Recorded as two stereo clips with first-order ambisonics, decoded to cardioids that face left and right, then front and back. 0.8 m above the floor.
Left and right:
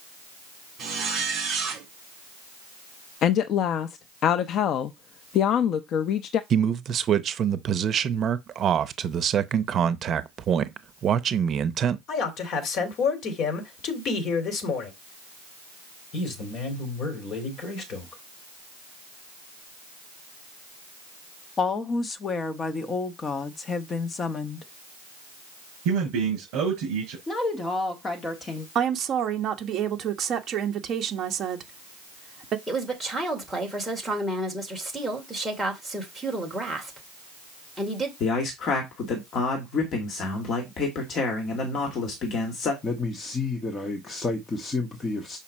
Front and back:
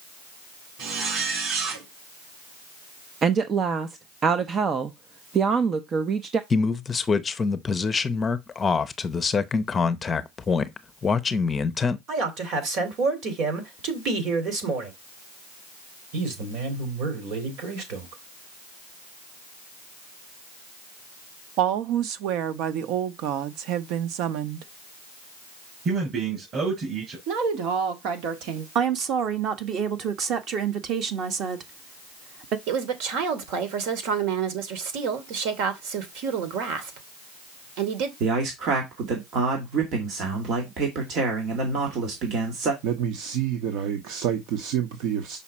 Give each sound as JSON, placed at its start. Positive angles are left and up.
{"t": 0.8, "sound": "a zipper", "azimuth_deg": -155, "distance_m": 7.0}
{"t": 3.2, "sound": "a woman speaking", "azimuth_deg": 125, "distance_m": 0.6}
{"t": 6.5, "sound": "a man speaking", "azimuth_deg": -60, "distance_m": 0.6}
{"t": 12.1, "sound": "a man speaking", "azimuth_deg": 135, "distance_m": 2.5}
{"t": 16.1, "sound": "a man speaking", "azimuth_deg": 150, "distance_m": 4.0}
{"t": 21.6, "sound": "a woman speaking", "azimuth_deg": 160, "distance_m": 0.9}
{"t": 25.9, "sound": "a man speaking", "azimuth_deg": -125, "distance_m": 5.5}
{"t": 27.3, "sound": "a woman speaking", "azimuth_deg": 165, "distance_m": 2.0}
{"t": 28.8, "sound": "a woman speaking", "azimuth_deg": -140, "distance_m": 1.3}
{"t": 32.7, "sound": "a woman speaking", "azimuth_deg": 180, "distance_m": 2.5}
{"t": 38.2, "sound": "a man speaking", "azimuth_deg": 140, "distance_m": 2.0}
{"t": 42.8, "sound": "a man speaking", "azimuth_deg": 165, "distance_m": 1.1}